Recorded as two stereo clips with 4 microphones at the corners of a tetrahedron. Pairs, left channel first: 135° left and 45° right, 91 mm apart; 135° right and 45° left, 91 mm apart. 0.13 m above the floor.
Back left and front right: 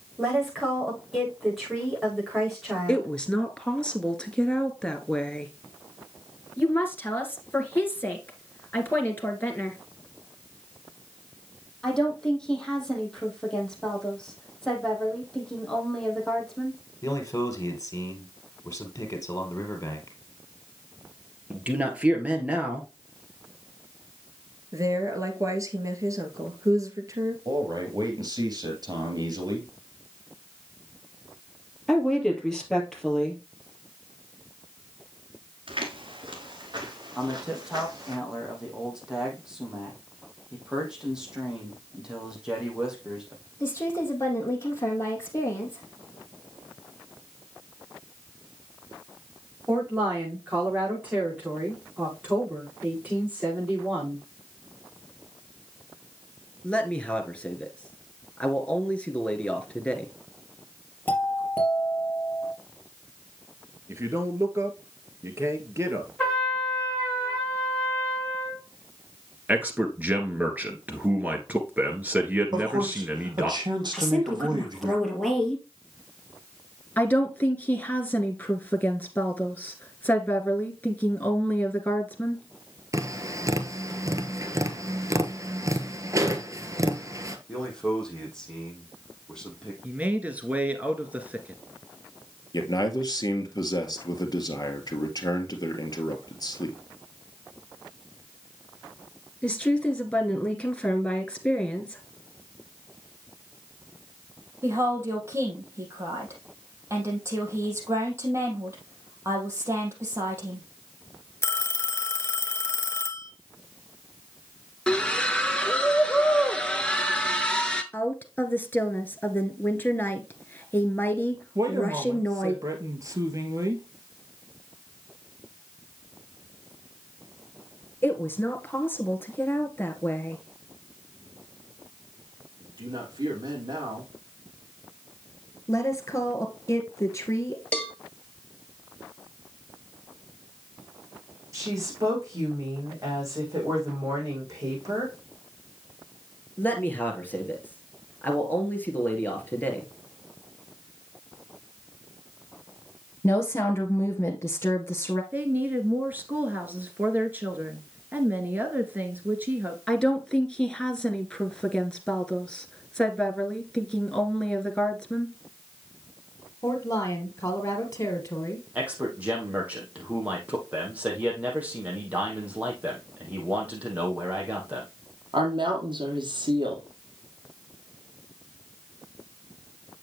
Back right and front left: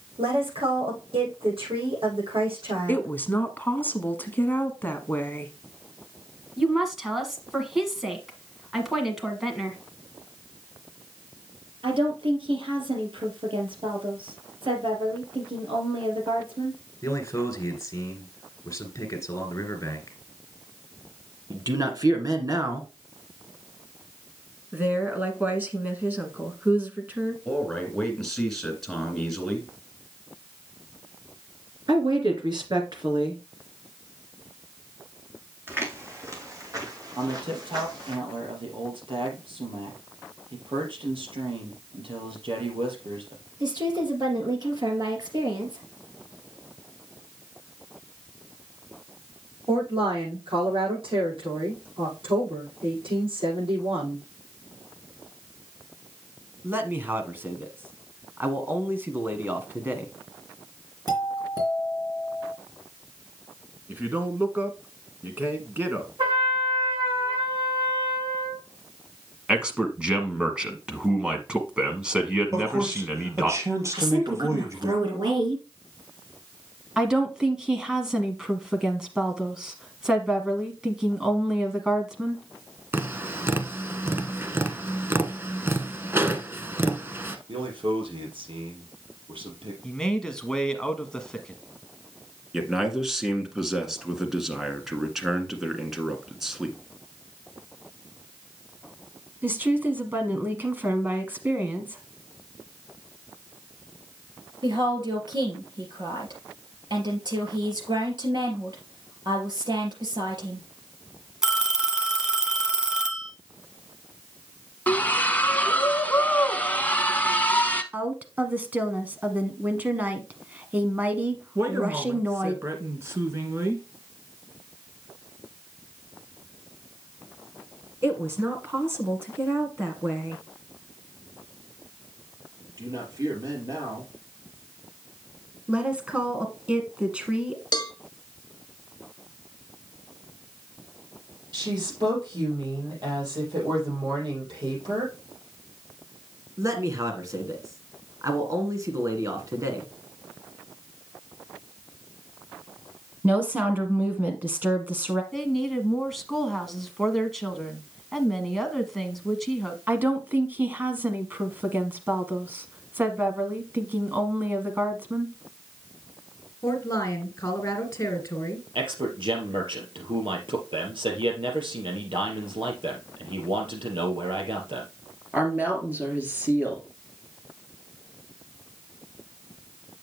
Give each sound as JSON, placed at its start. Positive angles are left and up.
{"t": 0.2, "sound": "a woman speaking", "azimuth_deg": 45, "distance_m": 7.0}
{"t": 2.9, "sound": "a woman speaking", "azimuth_deg": -160, "distance_m": 1.1}
{"t": 6.6, "sound": "a woman speaking", "azimuth_deg": 130, "distance_m": 1.6}
{"t": 11.8, "sound": "a woman speaking", "azimuth_deg": 55, "distance_m": 3.0}
{"t": 17.0, "sound": "a man speaking", "azimuth_deg": 180, "distance_m": 2.0}
{"t": 21.5, "sound": "a man speaking", "azimuth_deg": 25, "distance_m": 1.7}
{"t": 24.7, "sound": "a woman speaking", "azimuth_deg": -15, "distance_m": 1.6}
{"t": 27.4, "sound": "a man speaking", "azimuth_deg": -50, "distance_m": 2.5}
{"t": 31.9, "sound": "a woman speaking", "azimuth_deg": 50, "distance_m": 2.5}
{"t": 35.7, "sound": "footsteps", "azimuth_deg": -20, "distance_m": 3.0}
{"t": 37.1, "sound": "a man speaking", "azimuth_deg": 40, "distance_m": 3.5}
{"t": 43.6, "sound": "a woman speaking", "azimuth_deg": 80, "distance_m": 2.5}
{"t": 49.7, "sound": "a woman speaking", "azimuth_deg": 30, "distance_m": 7.0}
{"t": 56.6, "sound": "a man speaking", "azimuth_deg": 75, "distance_m": 1.2}
{"t": 61.1, "sound": "a doorbell", "azimuth_deg": 75, "distance_m": 3.5}
{"t": 63.9, "sound": "a man speaking", "azimuth_deg": -10, "distance_m": 1.5}
{"t": 66.2, "sound": "a trumpet", "azimuth_deg": 60, "distance_m": 5.0}
{"t": 69.5, "sound": "a man speaking", "azimuth_deg": -15, "distance_m": 1.4}
{"t": 72.5, "sound": "a man speaking", "azimuth_deg": -10, "distance_m": 3.0}
{"t": 73.9, "sound": "a woman speaking", "azimuth_deg": 50, "distance_m": 2.5}
{"t": 77.0, "sound": "a woman speaking", "azimuth_deg": 115, "distance_m": 1.1}
{"t": 82.9, "sound": "tapping", "azimuth_deg": -10, "distance_m": 0.9}
{"t": 87.5, "sound": "a man speaking", "azimuth_deg": 55, "distance_m": 3.5}
{"t": 89.8, "sound": "a man speaking", "azimuth_deg": -70, "distance_m": 1.0}
{"t": 92.5, "sound": "a man speaking", "azimuth_deg": 130, "distance_m": 1.6}
{"t": 99.4, "sound": "a woman speaking", "azimuth_deg": 75, "distance_m": 1.2}
{"t": 104.6, "sound": "a woman speaking", "azimuth_deg": 15, "distance_m": 3.5}
{"t": 111.4, "sound": "a phone ringing", "azimuth_deg": 125, "distance_m": 0.7}
{"t": 114.9, "sound": "a splash", "azimuth_deg": -165, "distance_m": 0.8}
{"t": 117.9, "sound": "a woman speaking", "azimuth_deg": 95, "distance_m": 1.1}
{"t": 121.5, "sound": "a man speaking", "azimuth_deg": -5, "distance_m": 1.9}
{"t": 128.0, "sound": "a woman speaking", "azimuth_deg": 90, "distance_m": 1.6}
{"t": 132.6, "sound": "a man speaking", "azimuth_deg": 0, "distance_m": 4.5}
{"t": 135.7, "sound": "a woman speaking", "azimuth_deg": 115, "distance_m": 1.4}
{"t": 137.7, "sound": "a cowbell", "azimuth_deg": -155, "distance_m": 1.0}
{"t": 141.5, "sound": "a woman speaking", "azimuth_deg": 10, "distance_m": 6.0}
{"t": 146.6, "sound": "a man speaking", "azimuth_deg": 75, "distance_m": 2.0}
{"t": 153.2, "sound": "a woman speaking", "azimuth_deg": 100, "distance_m": 1.3}
{"t": 155.3, "sound": "a woman speaking", "azimuth_deg": -50, "distance_m": 1.2}
{"t": 159.9, "sound": "a woman speaking", "azimuth_deg": 70, "distance_m": 1.1}
{"t": 166.6, "sound": "a woman speaking", "azimuth_deg": 175, "distance_m": 2.0}
{"t": 168.8, "sound": "a man speaking", "azimuth_deg": 30, "distance_m": 3.0}
{"t": 175.3, "sound": "a woman speaking", "azimuth_deg": -25, "distance_m": 2.5}